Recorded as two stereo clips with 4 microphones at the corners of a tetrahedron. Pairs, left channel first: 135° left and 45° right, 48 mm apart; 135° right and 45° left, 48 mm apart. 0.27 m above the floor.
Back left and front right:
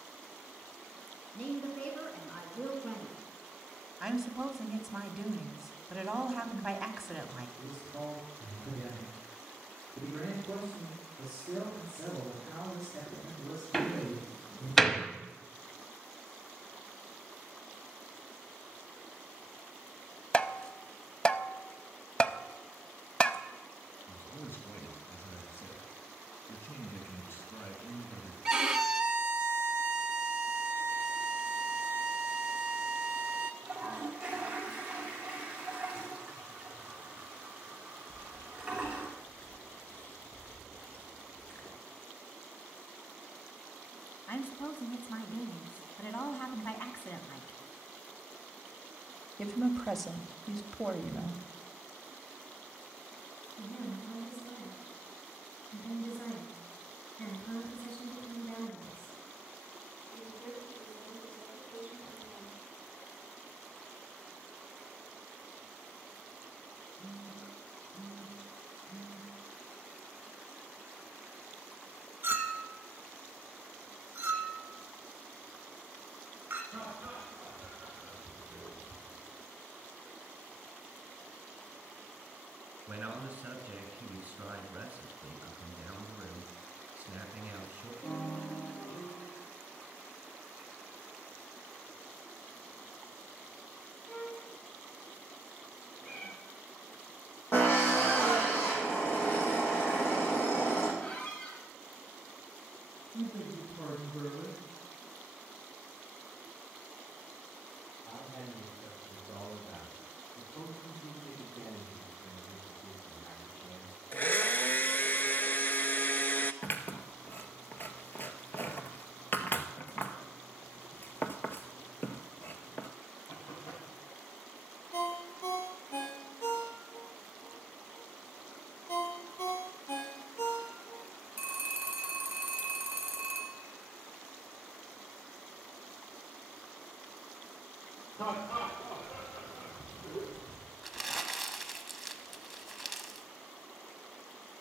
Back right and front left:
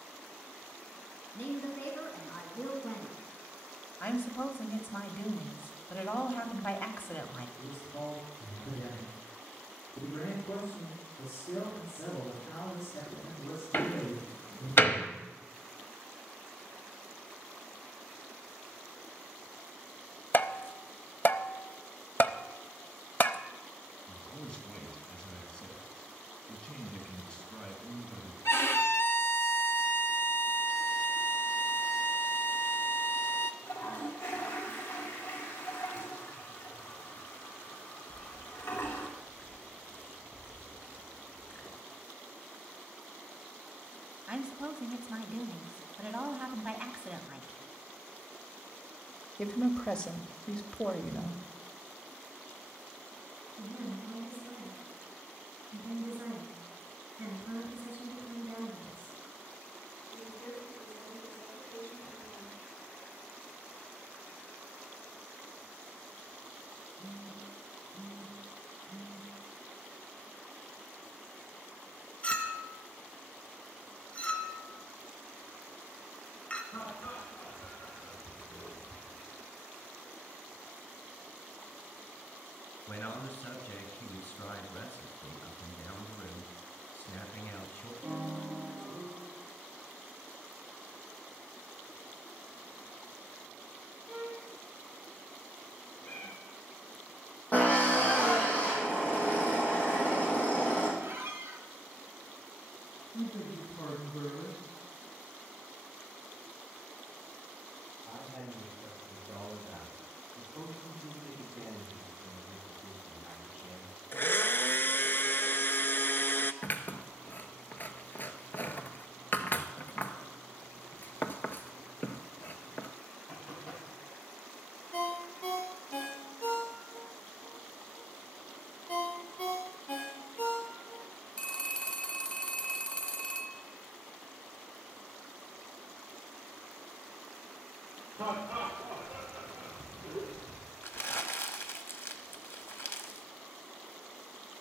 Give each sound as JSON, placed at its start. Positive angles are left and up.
{"t": 1.4, "sound": "a woman speaking", "azimuth_deg": -165, "distance_m": 3.0}
{"t": 4.0, "sound": "a woman speaking", "azimuth_deg": -125, "distance_m": 1.4}
{"t": 7.6, "sound": "a man speaking", "azimuth_deg": -140, "distance_m": 4.5}
{"t": 13.7, "sound": "a door slam", "azimuth_deg": -145, "distance_m": 0.9}
{"t": 20.3, "sound": "tapping", "azimuth_deg": -165, "distance_m": 0.6}
{"t": 24.1, "sound": "a man speaking", "azimuth_deg": 155, "distance_m": 3.0}
{"t": 28.4, "sound": "a violin", "azimuth_deg": -120, "distance_m": 1.0}
{"t": 33.6, "sound": "a toilet flushing", "azimuth_deg": -115, "distance_m": 7.0}
{"t": 38.1, "sound": "chewing", "azimuth_deg": 180, "distance_m": 2.5}
{"t": 44.3, "sound": "a woman speaking", "azimuth_deg": 110, "distance_m": 1.4}
{"t": 49.4, "sound": "a woman speaking", "azimuth_deg": -145, "distance_m": 0.9}
{"t": 53.6, "sound": "a woman speaking", "azimuth_deg": 90, "distance_m": 5.0}
{"t": 60.1, "sound": "a woman speaking", "azimuth_deg": -110, "distance_m": 7.0}
{"t": 67.0, "sound": "a phone buzzing", "azimuth_deg": 150, "distance_m": 8.5}
{"t": 72.2, "sound": "a clink", "azimuth_deg": -80, "distance_m": 1.7}
{"t": 76.7, "sound": "laughter", "azimuth_deg": -110, "distance_m": 3.5}
{"t": 82.9, "sound": "a man speaking", "azimuth_deg": -105, "distance_m": 2.5}
{"t": 88.0, "sound": "a piano", "azimuth_deg": 120, "distance_m": 5.5}
{"t": 94.1, "sound": "a violin", "azimuth_deg": 145, "distance_m": 3.5}
{"t": 96.0, "sound": "a cat meowing", "azimuth_deg": -150, "distance_m": 2.5}
{"t": 97.5, "sound": "a drill", "azimuth_deg": 170, "distance_m": 8.0}
{"t": 101.0, "sound": "a squeak", "azimuth_deg": 85, "distance_m": 2.5}
{"t": 103.1, "sound": "a man speaking", "azimuth_deg": -155, "distance_m": 3.0}
{"t": 108.0, "sound": "a man speaking", "azimuth_deg": 135, "distance_m": 8.5}
{"t": 114.1, "sound": "a blender", "azimuth_deg": -175, "distance_m": 0.5}
{"t": 116.6, "sound": "scissors", "azimuth_deg": 180, "distance_m": 0.8}
{"t": 123.3, "sound": "knocking", "azimuth_deg": 160, "distance_m": 9.0}
{"t": 124.9, "sound": "a ringtone", "azimuth_deg": 170, "distance_m": 3.0}
{"t": 131.4, "sound": "a phone ringing", "azimuth_deg": -75, "distance_m": 1.2}
{"t": 138.2, "sound": "laughter", "azimuth_deg": 110, "distance_m": 6.5}
{"t": 140.8, "sound": "crumpling", "azimuth_deg": -135, "distance_m": 0.9}